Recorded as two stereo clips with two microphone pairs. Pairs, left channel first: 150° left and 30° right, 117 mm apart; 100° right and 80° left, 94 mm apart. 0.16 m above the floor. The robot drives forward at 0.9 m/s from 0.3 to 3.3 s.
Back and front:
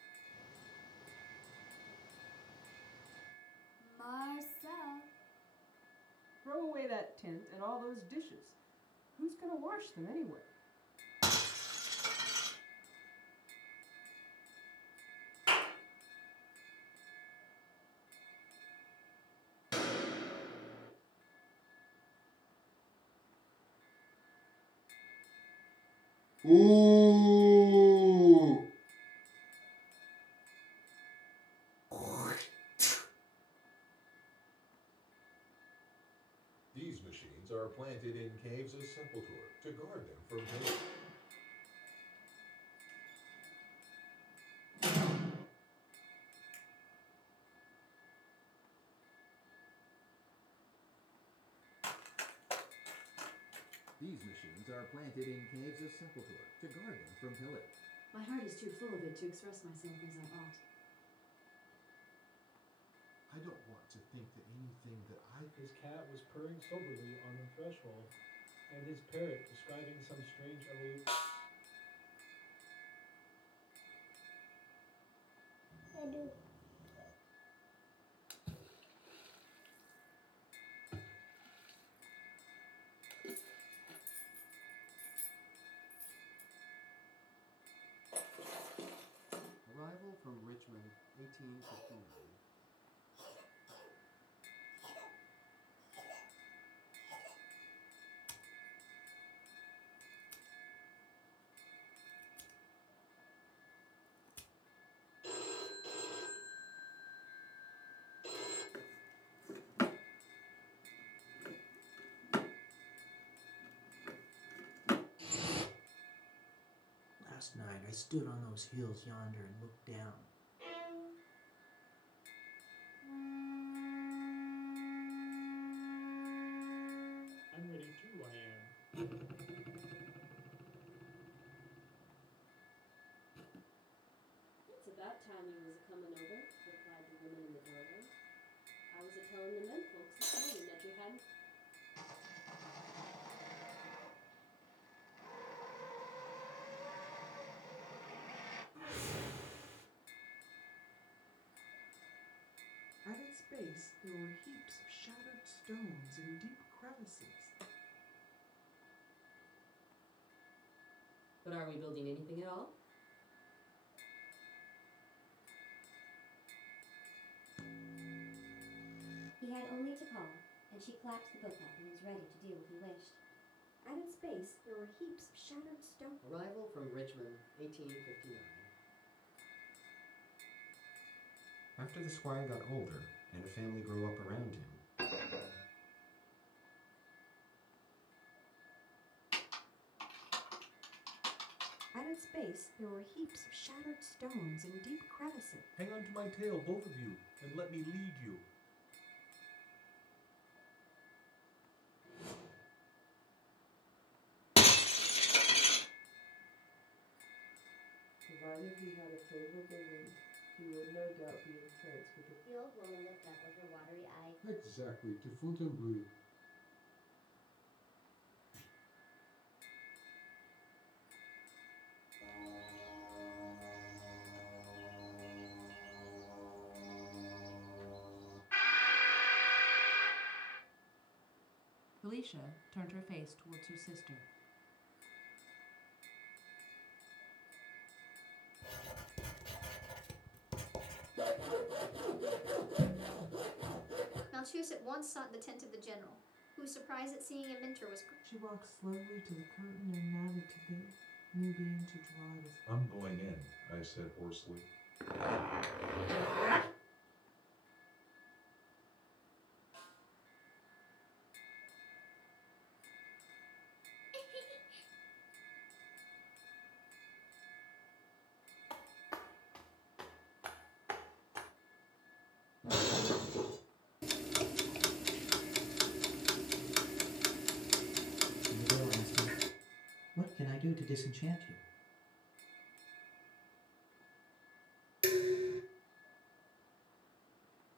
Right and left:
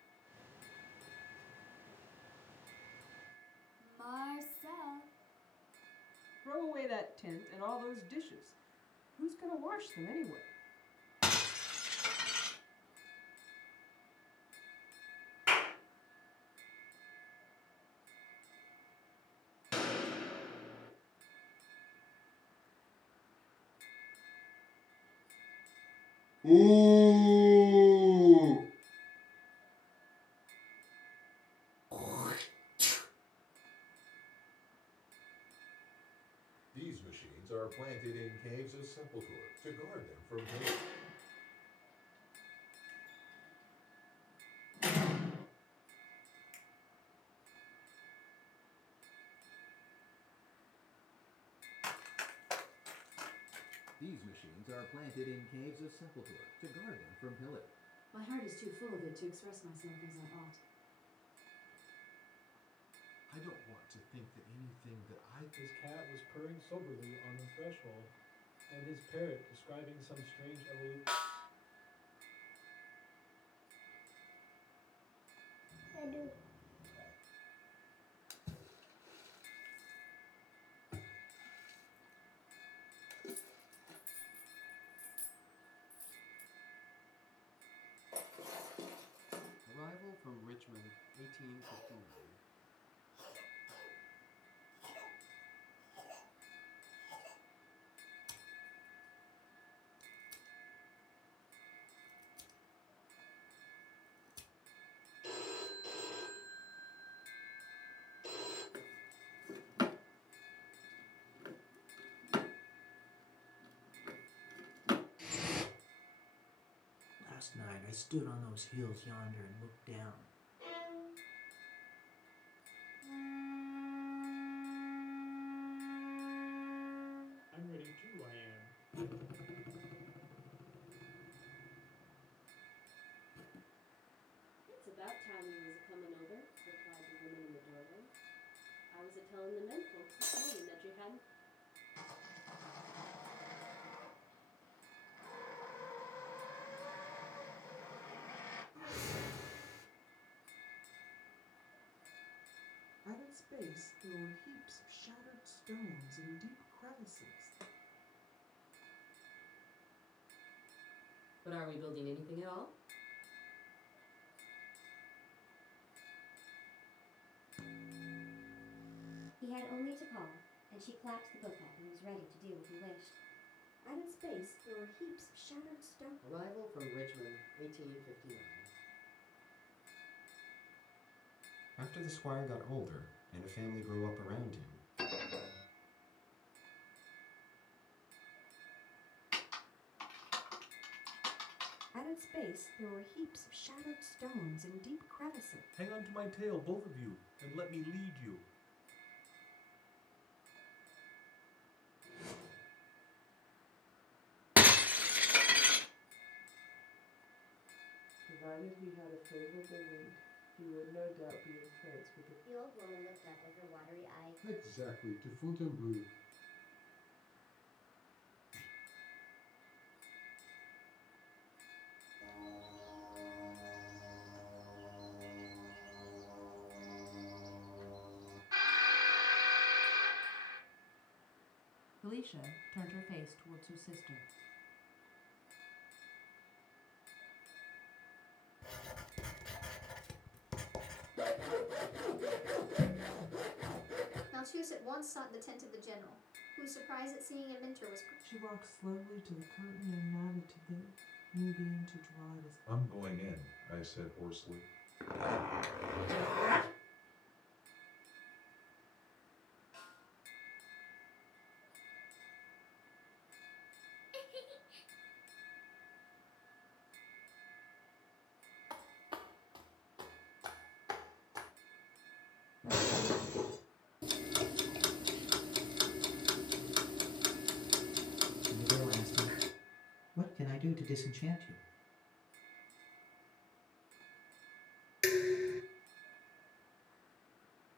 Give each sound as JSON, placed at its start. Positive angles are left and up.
{"t": 3.8, "sound": "a woman speaking", "azimuth_deg": 110, "distance_m": 1.3}
{"t": 6.5, "sound": "a woman speaking", "azimuth_deg": -5, "distance_m": 1.3}
{"t": 11.2, "sound": "breaking glass", "azimuth_deg": 5, "distance_m": 1.0}
{"t": 15.5, "sound": "a clap", "azimuth_deg": 15, "distance_m": 3.0}
{"t": 19.7, "sound": "a gunshot", "azimuth_deg": 180, "distance_m": 1.5}
{"t": 26.4, "sound": "a shout", "azimuth_deg": 0, "distance_m": 2.5}
{"t": 31.9, "sound": "throat clearing", "azimuth_deg": 90, "distance_m": 1.6}
{"t": 36.7, "sound": "a man speaking", "azimuth_deg": 30, "distance_m": 3.0}
{"t": 40.4, "sound": "a door slam", "azimuth_deg": 15, "distance_m": 2.0}
{"t": 46.5, "sound": "a finger snap", "azimuth_deg": 170, "distance_m": 3.5}
{"t": 51.8, "sound": "running footsteps", "azimuth_deg": 180, "distance_m": 2.5}
{"t": 54.0, "sound": "a man speaking", "azimuth_deg": -150, "distance_m": 1.4}
{"t": 58.1, "sound": "a woman speaking", "azimuth_deg": 55, "distance_m": 2.5}
{"t": 63.3, "sound": "a man speaking", "azimuth_deg": 5, "distance_m": 1.3}
{"t": 65.6, "sound": "a man speaking", "azimuth_deg": 165, "distance_m": 4.0}
{"t": 71.1, "sound": "a snare drum", "azimuth_deg": 155, "distance_m": 0.7}
{"t": 75.7, "sound": "a child speaking", "azimuth_deg": 10, "distance_m": 2.0}
{"t": 78.3, "sound": "a splash", "azimuth_deg": 40, "distance_m": 1.2}
{"t": 83.3, "sound": "keys jangling", "azimuth_deg": 160, "distance_m": 4.0}
{"t": 88.1, "sound": "dishes clattering", "azimuth_deg": 40, "distance_m": 2.0}
{"t": 89.7, "sound": "a man speaking", "azimuth_deg": -15, "distance_m": 1.1}
{"t": 91.6, "sound": "a cough", "azimuth_deg": -175, "distance_m": 3.0}
{"t": 98.3, "sound": "scissors", "azimuth_deg": 80, "distance_m": 1.1}
{"t": 105.2, "sound": "a phone ringing", "azimuth_deg": 165, "distance_m": 3.5}
{"t": 108.7, "sound": "a drawer", "azimuth_deg": 95, "distance_m": 0.8}
{"t": 115.2, "sound": "dripping", "azimuth_deg": -5, "distance_m": 2.0}
{"t": 117.2, "sound": "a man speaking", "azimuth_deg": 130, "distance_m": 1.5}
{"t": 120.6, "sound": "a violin", "azimuth_deg": 50, "distance_m": 3.0}
{"t": 123.0, "sound": "a flute", "azimuth_deg": 155, "distance_m": 0.7}
{"t": 127.5, "sound": "a man speaking", "azimuth_deg": 155, "distance_m": 3.0}
{"t": 128.9, "sound": "cutlery clinking", "azimuth_deg": -125, "distance_m": 1.0}
{"t": 134.7, "sound": "a woman speaking", "azimuth_deg": -175, "distance_m": 4.0}
{"t": 140.2, "sound": "breaking glass", "azimuth_deg": 140, "distance_m": 1.2}
{"t": 142.0, "sound": "sawing", "azimuth_deg": -160, "distance_m": 1.1}
{"t": 148.8, "sound": "a whoosh", "azimuth_deg": 35, "distance_m": 1.6}
{"t": 153.1, "sound": "a woman speaking", "azimuth_deg": 55, "distance_m": 1.9}
{"t": 157.6, "sound": "chopping", "azimuth_deg": 125, "distance_m": 1.5}
{"t": 161.4, "sound": "a man speaking", "azimuth_deg": 165, "distance_m": 2.5}
{"t": 167.6, "sound": "a microwave", "azimuth_deg": -150, "distance_m": 1.3}
{"t": 169.4, "sound": "a woman speaking", "azimuth_deg": 175, "distance_m": 3.0}
{"t": 173.8, "sound": "a woman speaking", "azimuth_deg": 50, "distance_m": 3.0}
{"t": 176.2, "sound": "a man speaking", "azimuth_deg": 60, "distance_m": 1.7}
{"t": 181.8, "sound": "a man speaking", "azimuth_deg": 160, "distance_m": 1.5}
{"t": 185.0, "sound": "a bell", "azimuth_deg": -175, "distance_m": 0.7}
{"t": 189.3, "sound": "typing on a keyboard", "azimuth_deg": 180, "distance_m": 3.5}
{"t": 191.9, "sound": "a woman speaking", "azimuth_deg": 40, "distance_m": 1.1}
{"t": 195.8, "sound": "a man speaking", "azimuth_deg": 170, "distance_m": 1.8}
{"t": 202.0, "sound": "a whoosh", "azimuth_deg": 175, "distance_m": 2.5}
{"t": 204.6, "sound": "breaking glass", "azimuth_deg": 150, "distance_m": 0.7}
{"t": 208.3, "sound": "a woman speaking", "azimuth_deg": 175, "distance_m": 3.0}
{"t": 212.4, "sound": "a woman speaking", "azimuth_deg": 160, "distance_m": 3.5}
{"t": 214.4, "sound": "a man speaking", "azimuth_deg": -175, "distance_m": 3.5}
{"t": 218.5, "sound": "a clunk", "azimuth_deg": 175, "distance_m": 4.0}
{"t": 222.2, "sound": "a bird", "azimuth_deg": 125, "distance_m": 1.8}
{"t": 228.5, "sound": "an alarm", "azimuth_deg": 85, "distance_m": 1.0}
{"t": 232.0, "sound": "a woman speaking", "azimuth_deg": -120, "distance_m": 1.0}
{"t": 238.6, "sound": "writing", "azimuth_deg": 180, "distance_m": 1.0}
{"t": 241.2, "sound": "scissors", "azimuth_deg": 0, "distance_m": 2.0}
{"t": 244.3, "sound": "a woman speaking", "azimuth_deg": 60, "distance_m": 1.7}
{"t": 248.2, "sound": "a woman speaking", "azimuth_deg": 5, "distance_m": 1.6}
{"t": 252.7, "sound": "a man speaking", "azimuth_deg": 155, "distance_m": 3.5}
{"t": 255.0, "sound": "a zipper", "azimuth_deg": 45, "distance_m": 1.8}
{"t": 259.7, "sound": "a snare drum", "azimuth_deg": 180, "distance_m": 3.0}
{"t": 264.1, "sound": "a giggle", "azimuth_deg": 155, "distance_m": 1.2}
{"t": 268.7, "sound": "footsteps", "azimuth_deg": 120, "distance_m": 0.6}
{"t": 272.6, "sound": "breaking glass", "azimuth_deg": -170, "distance_m": 3.0}
{"t": 274.0, "sound": "ticking", "azimuth_deg": 65, "distance_m": 0.9}
{"t": 278.5, "sound": "a man speaking", "azimuth_deg": 180, "distance_m": 3.5}
{"t": 285.0, "sound": "dishes clattering", "azimuth_deg": -5, "distance_m": 1.7}